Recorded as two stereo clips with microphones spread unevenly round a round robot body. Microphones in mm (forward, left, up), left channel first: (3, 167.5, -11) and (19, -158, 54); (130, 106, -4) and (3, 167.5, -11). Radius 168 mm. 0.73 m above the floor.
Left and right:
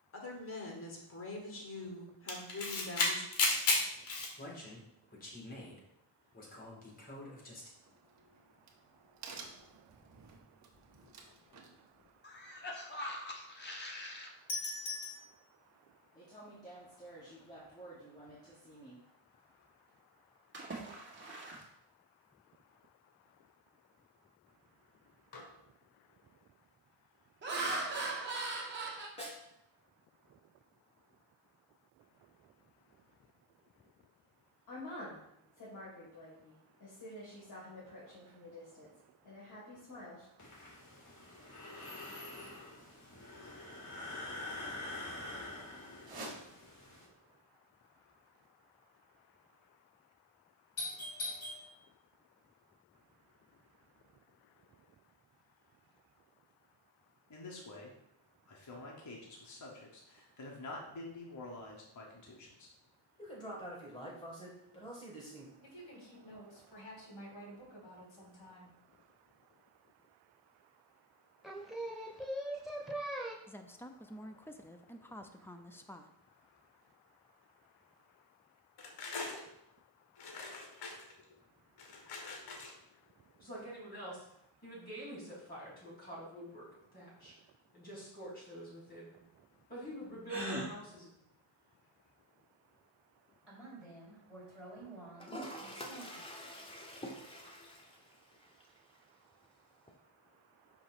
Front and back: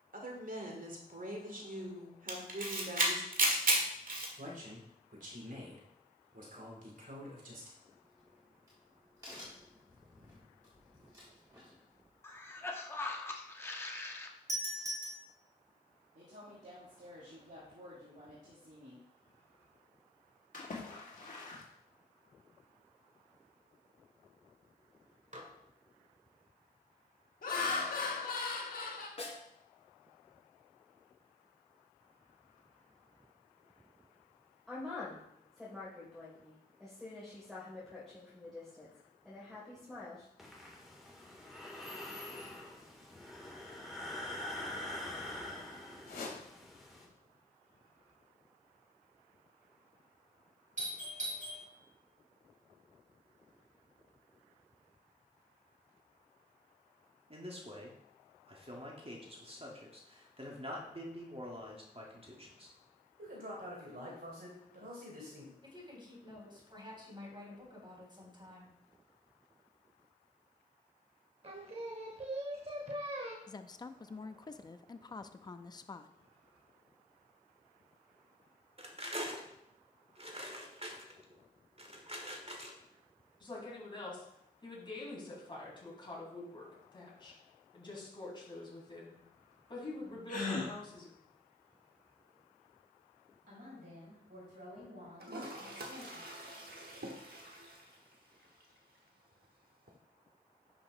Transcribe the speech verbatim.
Other men as brave as you have written down. The collection, which he made, was called the Code of Justice. They told me downstairs you've left word you wanted to see me. Armand, said Marguerite Blakeney, as soon as she saw him approaching from the distance, and a happy smile. In this way, I fill my cages with subjects that have not been demoralized by contusions. You can drop out if you like, Fawcett, but I'll see this thing. If you can keep notes, perhaps you might write a book about it sometime. I'm gonna be surprised. Zeb Stump was more inquisitive and paused upon this spot. Just like anyone else, he would gaily set fire to a cot of woodwork thatch and just scorch those within. But he would rebuild the houses. Among them were throwing wands and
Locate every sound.
0.1 s a woman speaking: 140° left, 2.0 m
2.3 s a camera shutter: 135° left, 1.7 m
4.4 s a man speaking: 150° left, 2.5 m
7.8 s a crack: 130° right, 1.3 m
12.2 s a cough: 45° left, 1.6 m
14.5 s a doorbell: 95° left, 3 m
16.1 s a woman speaking: 160° left, 1.5 m
20.5 s a splash: 30° right, 1.8 m
25.3 s dishes clattering: 120° left, 1.6 m
27.4 s laughter: 25° right, 1.8 m
29.2 s a snare drum: 20° left, 2.5 m
34.7 s a woman speaking: 65° left, 3 m
40.4 s breathing: 65° left, 3 m
46.1 s a whoosh: 25° right, 1.8 m
50.8 s a doorbell: 135° left, 3.5 m
57.3 s a man speaking: 110° left, 1.5 m
63.2 s a man speaking: 170° left, 3 m
65.6 s a woman speaking: 95° left, 4 m
71.4 s singing: 165° right, 0.5 m
73.5 s a woman speaking: 25° left, 0.6 m
78.8 s cutlery clinking: 105° left, 1.4 m
83.4 s a woman speaking: 30° left, 5 m
90.3 s a gasp: 5° right, 3 m
93.5 s a woman speaking: straight behind, 5 m
95.2 s a toilet flushing: 165° left, 0.9 m